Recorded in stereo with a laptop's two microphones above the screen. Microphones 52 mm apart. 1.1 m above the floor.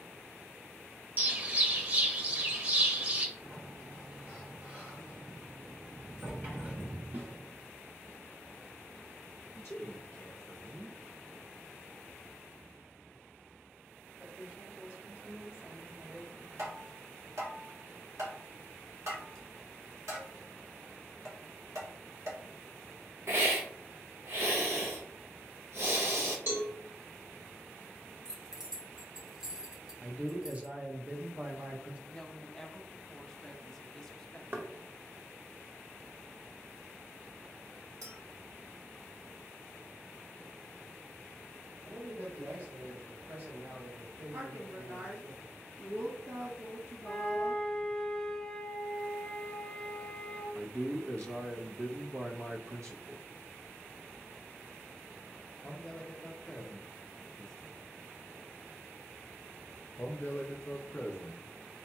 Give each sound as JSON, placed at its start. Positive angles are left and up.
{"t": 1.2, "sound": "a bird", "side_deg": -30, "distance_m": 0.8}
{"t": 3.4, "sound": "a sliding door", "side_deg": -35, "distance_m": 1.0}
{"t": 7.1, "sound": "a snare drum", "side_deg": -40, "distance_m": 0.7}
{"t": 9.6, "sound": "a man speaking", "side_deg": 35, "distance_m": 0.6}
{"t": 14.2, "sound": "a woman speaking", "side_deg": -60, "distance_m": 1.5}
{"t": 16.6, "sound": "tapping", "side_deg": -80, "distance_m": 1.5}
{"t": 23.3, "sound": "a hiss", "side_deg": -50, "distance_m": 0.7}
{"t": 26.5, "sound": "a cowbell", "side_deg": -50, "distance_m": 1.1}
{"t": 28.2, "sound": "keys jangling", "side_deg": -10, "distance_m": 0.6}
{"t": 30.0, "sound": "a man speaking", "side_deg": -25, "distance_m": 0.6}
{"t": 32.1, "sound": "a woman speaking", "side_deg": 10, "distance_m": 0.5}
{"t": 34.5, "sound": "knocking", "side_deg": -40, "distance_m": 0.7}
{"t": 38.0, "sound": "a clink", "side_deg": -85, "distance_m": 1.0}
{"t": 41.9, "sound": "a man speaking", "side_deg": -70, "distance_m": 1.8}
{"t": 44.3, "sound": "a woman speaking", "side_deg": -60, "distance_m": 2.0}
{"t": 47.0, "sound": "a flute", "side_deg": 5, "distance_m": 0.8}
{"t": 50.5, "sound": "a man speaking", "side_deg": -65, "distance_m": 0.8}
{"t": 55.6, "sound": "a man speaking", "side_deg": 15, "distance_m": 0.6}
{"t": 60.0, "sound": "a man speaking", "side_deg": 50, "distance_m": 0.8}